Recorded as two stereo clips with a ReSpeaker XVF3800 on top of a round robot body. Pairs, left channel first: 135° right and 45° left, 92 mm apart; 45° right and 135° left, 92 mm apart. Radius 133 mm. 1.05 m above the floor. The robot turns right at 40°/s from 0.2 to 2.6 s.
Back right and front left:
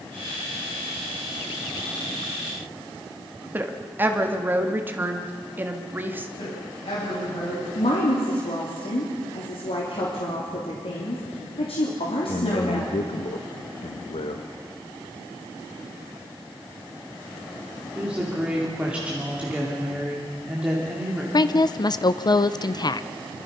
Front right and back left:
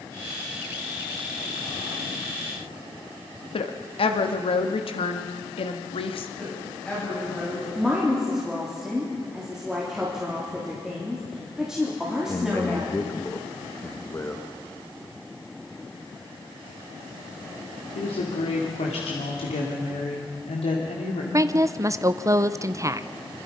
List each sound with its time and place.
3.5 s a woman speaking: 25° right, 1.8 m
6.4 s a woman speaking: 120° right, 7.5 m
7.8 s a woman speaking: 140° right, 3.5 m
12.3 s a man speaking: 115° right, 1.1 m
17.9 s a woman speaking: 35° right, 3 m
21.3 s a woman speaking: 170° right, 0.7 m